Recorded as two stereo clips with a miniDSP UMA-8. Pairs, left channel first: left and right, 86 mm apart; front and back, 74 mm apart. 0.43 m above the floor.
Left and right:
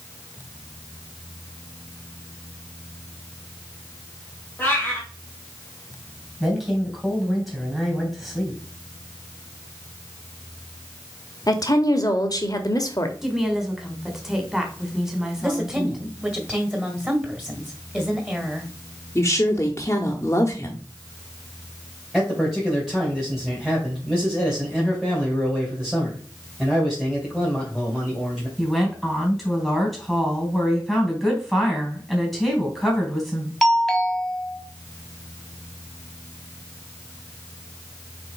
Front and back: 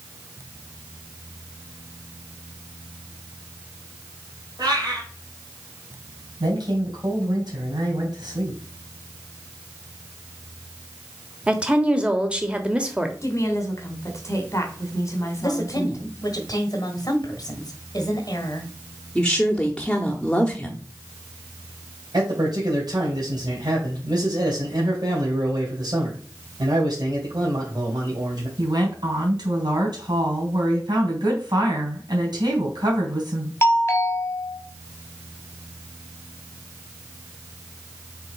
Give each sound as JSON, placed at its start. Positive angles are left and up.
{"t": 4.6, "sound": "a cat meowing", "azimuth_deg": 155, "distance_m": 3.0}
{"t": 6.4, "sound": "a man speaking", "azimuth_deg": 180, "distance_m": 3.0}
{"t": 11.5, "sound": "a woman speaking", "azimuth_deg": 110, "distance_m": 1.1}
{"t": 13.2, "sound": "a woman speaking", "azimuth_deg": -10, "distance_m": 1.7}
{"t": 15.4, "sound": "a woman speaking", "azimuth_deg": -20, "distance_m": 1.6}
{"t": 19.1, "sound": "a woman speaking", "azimuth_deg": 65, "distance_m": 0.9}
{"t": 22.1, "sound": "a man speaking", "azimuth_deg": 180, "distance_m": 3.0}
{"t": 28.6, "sound": "a woman speaking", "azimuth_deg": 180, "distance_m": 3.0}
{"t": 33.6, "sound": "a doorbell", "azimuth_deg": 5, "distance_m": 1.6}